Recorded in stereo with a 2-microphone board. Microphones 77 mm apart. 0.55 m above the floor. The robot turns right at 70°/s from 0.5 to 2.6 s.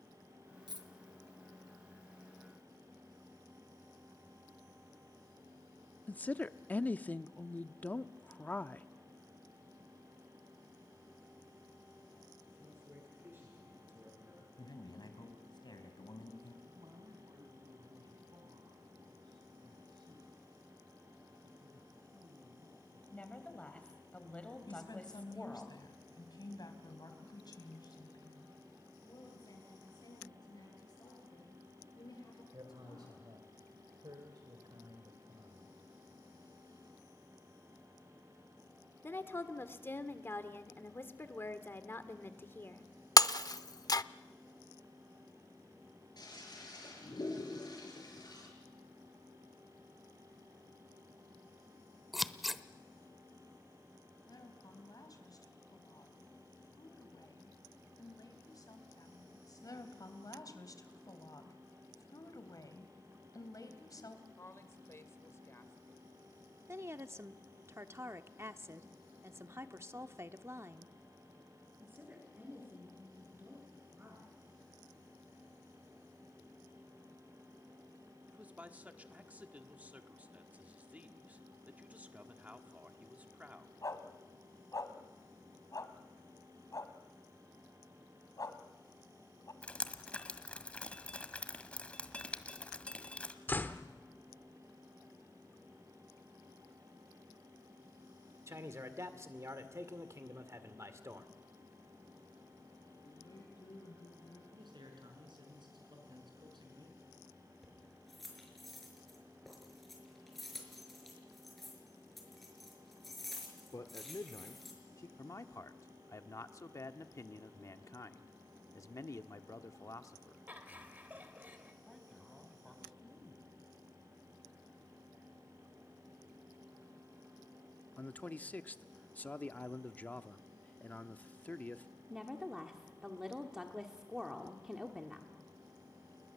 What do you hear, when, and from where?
0.7 s a dropped coin: 80° right, 1.9 m; by 0.9 s 75° right (ahead or behind), 1.9 m
6.1 s a woman speaking: 20° left (ahead or behind), 0.6 m
12.5 s a man speaking: 30° right (ahead or behind), 10 m
14.6 s a man speaking: 70° left (ahead or behind), 3.5 m
16.6 s a man speaking: 80° right, 3.5 m
23.1 s a woman speaking: 20° left (ahead or behind), 3 m
24.7 s a woman speaking: 65° left (ahead or behind), 4 m
29.0 s a woman speaking: 60° left (ahead or behind), 9.5 m
32.5 s a man speaking: 65° right (ahead or behind), 2.5 m
39.0 s a woman speaking: 30° left (ahead or behind), 1.5 m
43.2 s breaking glass: 55° left (ahead or behind), 0.5 m
46.2 s a toilet flushing: 65° left (ahead or behind), 8.5 m
52.1 s scissors: centre (ahead or behind), 0.9 m
54.3 s a woman speaking: 55° left (ahead or behind), 4 m
59.6 s a woman speaking: 55° left (ahead or behind), 3 m
64.4 s a woman speaking: 35° left (ahead or behind), 2 m
66.7 s a woman speaking: 35° right (ahead or behind), 0.9 m
71.8 s a woman speaking: 30° right (ahead or behind), 9 m
78.3 s a man speaking: 20° right (ahead or behind), 1.5 m
83.8 s a dog barking: 50° left (ahead or behind), 1.8 m
89.6 s dripping: 15° left (ahead or behind), 1.4 m
93.5 s a door slam: 25° left (ahead or behind), 1.2 m
98.5 s a man speaking: 40° right (ahead or behind), 2.0 m
103.0 s a man speaking: 80° left, 9 m
104.5 s a man speaking: 80° right, 6 m
107.6 s keys jangling: centre (ahead or behind), 5.5 m
113.7 s a man speaking: 55° left (ahead or behind), 1.1 m
115.2 s a man speaking: 45° left (ahead or behind), 1.0 m
120.5 s laughter: 25° right (ahead or behind), 3 m
121.8 s a man speaking: centre (ahead or behind), 3.5 m
128.0 s a man speaking: 20° left (ahead or behind), 0.7 m
132.1 s a woman speaking: 10° right (ahead or behind), 1.3 m